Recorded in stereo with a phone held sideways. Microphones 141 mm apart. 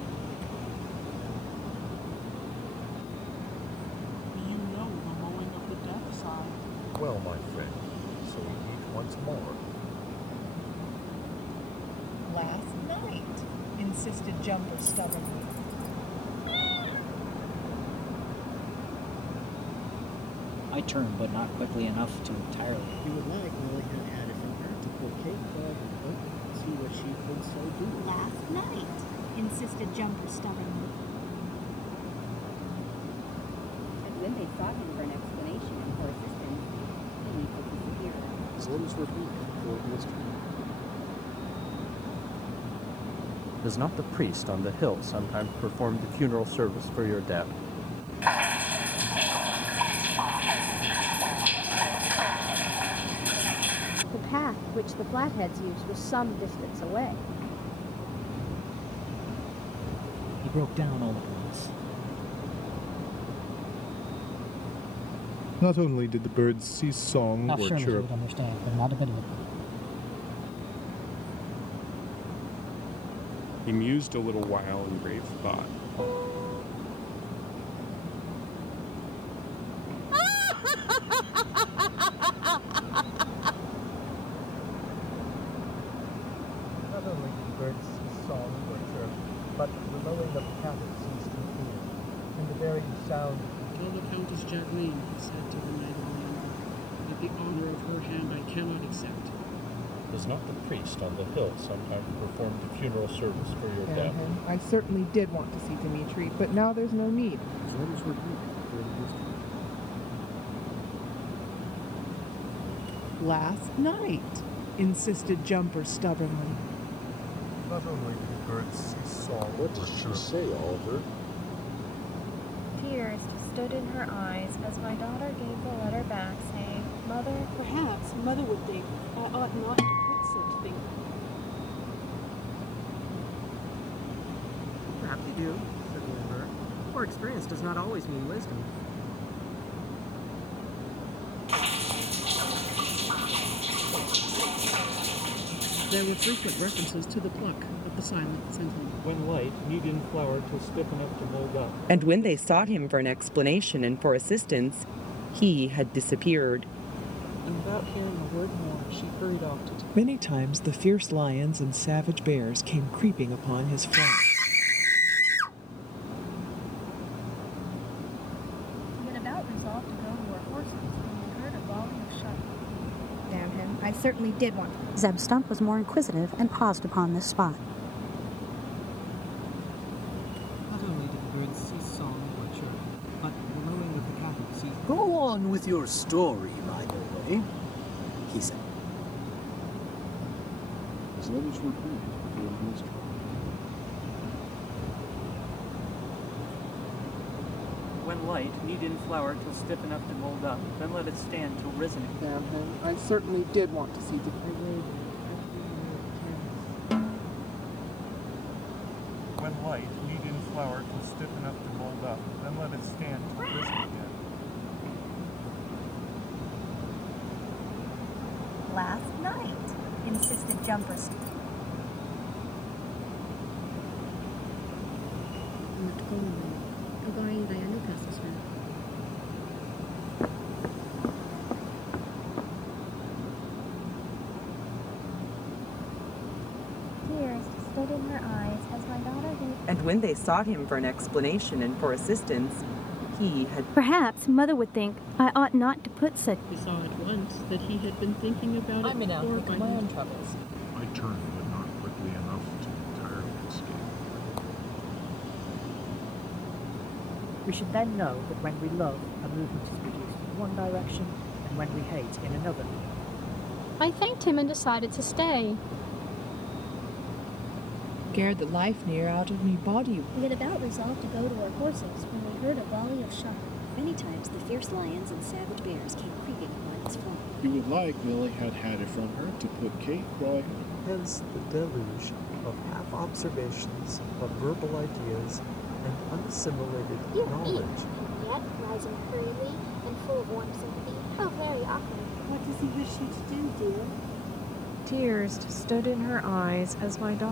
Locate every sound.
4.3 s a woman speaking: 40° left (ahead or behind)
7.0 s a man speaking: 25° left (ahead or behind)
12.3 s a woman speaking: 65° left (ahead or behind)
14.8 s keys jangling: 80° left
16.4 s a cat meowing: 45° left (ahead or behind)
20.7 s a man speaking: 50° right (ahead or behind)
23.0 s a man speaking: 75° left (ahead or behind)
28.0 s a woman speaking: 60° left (ahead or behind)
34.0 s a woman speaking: 70° left (ahead or behind)
38.5 s a man speaking: 30° right (ahead or behind)
43.6 s a man speaking: 20° right (ahead or behind)
48.2 s dripping: 10° right (ahead or behind)
54.1 s a woman speaking: 25° left (ahead or behind)
60.4 s a man speaking: 55° right (ahead or behind)
65.6 s a man speaking: 80° left
67.5 s a man speaking: 40° right (ahead or behind)
73.7 s a man speaking: 80° left
76.0 s a piano: 45° right (ahead or behind)
80.1 s laughter: 35° right (ahead or behind)
86.9 s a man speaking: 25° left (ahead or behind)
93.8 s a woman speaking: 70° left (ahead or behind)
100.1 s a man speaking: 70° right (ahead or behind)
103.9 s a woman speaking: 75° left (ahead or behind)
107.6 s a man speaking: 15° left (ahead or behind)
113.2 s a woman speaking: 65° left (ahead or behind)
117.7 s a man speaking: 20° left (ahead or behind)
119.6 s a man speaking: 30° left (ahead or behind)
122.8 s a woman speaking: 15° left (ahead or behind)
127.6 s a woman speaking: 50° left (ahead or behind)
129.8 s a guitar: 60° left (ahead or behind)
135.0 s a man speaking: 20° left (ahead or behind)
141.5 s dripping: 45° right (ahead or behind)
145.9 s a woman speaking: 80° left
149.0 s a man speaking: 65° left (ahead or behind)
151.9 s a woman speaking: 70° right (ahead or behind)
157.4 s a woman speaking: 40° left (ahead or behind)
159.9 s a woman speaking: 65° right (ahead or behind)
163.9 s a scream: 20° left (ahead or behind)
169.0 s a woman speaking: 10° left (ahead or behind)
173.3 s a woman speaking: 85° right
175.0 s a woman speaking: 20° right (ahead or behind)
180.7 s a man speaking: 45° left (ahead or behind)
184.9 s a man speaking: 25° left (ahead or behind)
191.2 s a man speaking: centre (ahead or behind)
198.0 s a man speaking: 15° left (ahead or behind)
202.2 s a woman speaking: 40° right (ahead or behind)
204.4 s a woman speaking: 60° left (ahead or behind)
206.9 s a snare drum: centre (ahead or behind)
209.4 s a man speaking: 20° right (ahead or behind)
213.3 s a bird: 20° left (ahead or behind)
218.7 s a woman speaking: 15° left (ahead or behind)
220.1 s keys jangling: 55° right (ahead or behind)
225.8 s a woman speaking: 75° left (ahead or behind)
230.2 s footsteps: 20° left (ahead or behind); by 232.5 s 35° left (ahead or behind)
237.0 s a woman speaking: 15° left (ahead or behind)
239.7 s a woman speaking: 20° left (ahead or behind)
243.8 s a woman speaking: 10° left (ahead or behind)
246.5 s a woman speaking: 55° left (ahead or behind)
248.8 s a woman speaking: 35° right (ahead or behind)
250.7 s a man speaking: 5° right (ahead or behind)
257.5 s a man speaking: 15° right (ahead or behind)
263.8 s a woman speaking: 30° left (ahead or behind)
268.1 s a woman speaking: 65° right (ahead or behind)
270.1 s a woman speaking: 65° right (ahead or behind)
273.8 s a woman speaking: 65° right (ahead or behind)
277.4 s a man speaking: 75° right (ahead or behind)
280.9 s a man speaking: 20° left (ahead or behind)
287.1 s a woman speaking: 30° right (ahead or behind)
292.3 s a woman speaking: 90° right
294.9 s a woman speaking: 20° right (ahead or behind)